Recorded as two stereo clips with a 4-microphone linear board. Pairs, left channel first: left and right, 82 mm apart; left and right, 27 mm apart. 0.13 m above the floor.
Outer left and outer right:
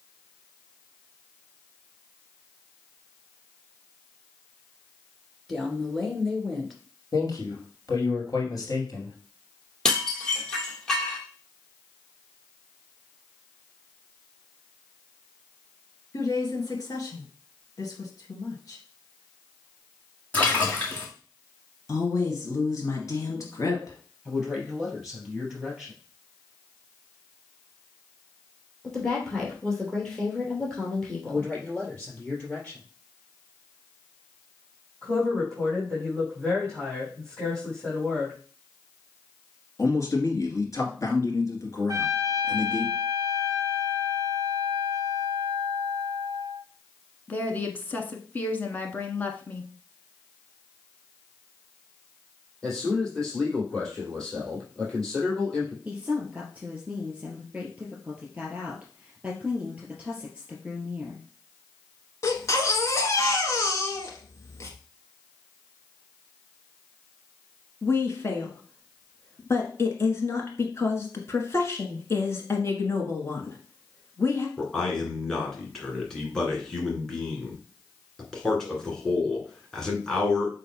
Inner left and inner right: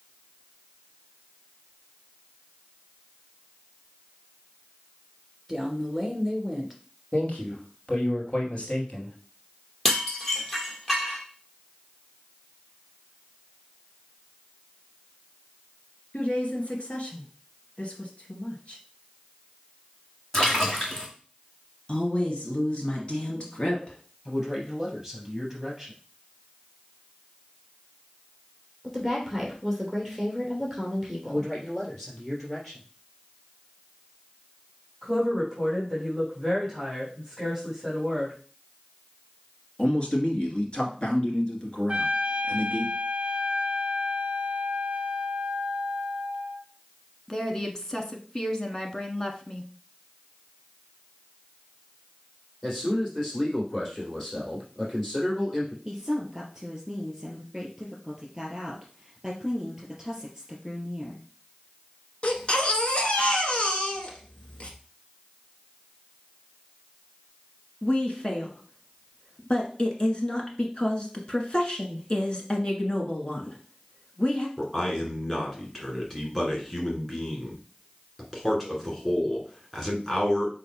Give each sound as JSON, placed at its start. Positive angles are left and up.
{"t": 5.5, "sound": "a woman speaking", "side_deg": 0, "distance_m": 2.0}
{"t": 7.1, "sound": "a man speaking", "side_deg": 50, "distance_m": 2.0}
{"t": 9.8, "sound": "dishes clattering", "side_deg": 10, "distance_m": 2.5}
{"t": 16.1, "sound": "a woman speaking", "side_deg": 50, "distance_m": 2.0}
{"t": 20.3, "sound": "a splash", "side_deg": 20, "distance_m": 2.0}
{"t": 21.9, "sound": "a woman speaking", "side_deg": 40, "distance_m": 2.5}
{"t": 24.2, "sound": "a man speaking", "side_deg": -5, "distance_m": 3.0}
{"t": 28.8, "sound": "a woman speaking", "side_deg": 5, "distance_m": 2.5}
{"t": 31.3, "sound": "a man speaking", "side_deg": 10, "distance_m": 3.5}
{"t": 35.0, "sound": "a woman speaking", "side_deg": 10, "distance_m": 4.5}
{"t": 39.8, "sound": "a man speaking", "side_deg": 40, "distance_m": 1.8}
{"t": 41.9, "sound": "a trumpet", "side_deg": -45, "distance_m": 0.6}
{"t": 47.3, "sound": "a woman speaking", "side_deg": 20, "distance_m": 1.1}
{"t": 52.6, "sound": "a man speaking", "side_deg": 5, "distance_m": 3.5}
{"t": 55.9, "sound": "a woman speaking", "side_deg": -15, "distance_m": 3.0}
{"t": 62.2, "sound": "a baby crying", "side_deg": 40, "distance_m": 1.4}
{"t": 67.8, "sound": "a woman speaking", "side_deg": 35, "distance_m": 1.6}
{"t": 74.6, "sound": "a man speaking", "side_deg": 5, "distance_m": 1.8}